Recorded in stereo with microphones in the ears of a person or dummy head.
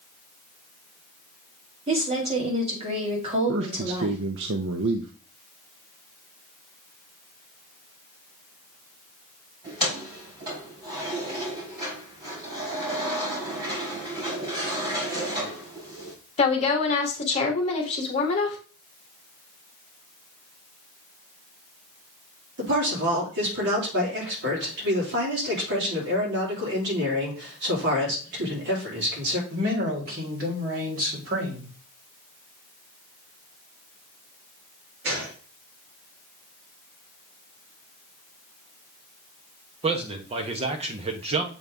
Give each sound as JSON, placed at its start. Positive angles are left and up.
{"t": 1.9, "sound": "a woman speaking", "side_deg": -30, "distance_m": 2.0}
{"t": 3.5, "sound": "a man speaking", "side_deg": -70, "distance_m": 0.6}
{"t": 9.6, "sound": "keys jangling", "side_deg": -25, "distance_m": 3.5}
{"t": 16.4, "sound": "a woman speaking", "side_deg": 40, "distance_m": 1.4}
{"t": 22.6, "sound": "a man speaking", "side_deg": -60, "distance_m": 3.5}
{"t": 29.5, "sound": "a man speaking", "side_deg": -55, "distance_m": 4.0}
{"t": 35.0, "sound": "a gunshot", "side_deg": -70, "distance_m": 3.0}
{"t": 39.8, "sound": "a man speaking", "side_deg": -30, "distance_m": 1.1}